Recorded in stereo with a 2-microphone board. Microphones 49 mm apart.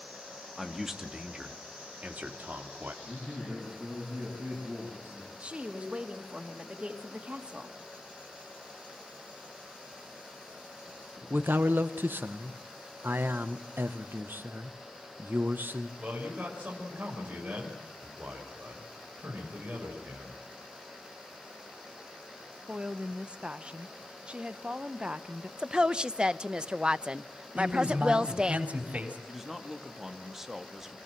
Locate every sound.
0.6 s a man speaking: 5° right (ahead or behind), 2.5 m; by 2.9 s 45° right (ahead or behind), 3 m
3.0 s a man speaking: 55° right (ahead or behind), 7.5 m
5.4 s a woman speaking: 30° right (ahead or behind), 2.5 m
11.3 s a man speaking: 50° right (ahead or behind), 1.0 m
16.0 s a man speaking: 35° right (ahead or behind), 5.5 m
22.7 s a woman speaking: 25° right (ahead or behind), 0.8 m
25.6 s a woman speaking: 20° right (ahead or behind), 0.6 m
27.6 s a man speaking: 35° right (ahead or behind), 4 m
29.3 s a man speaking: 10° right (ahead or behind), 1.4 m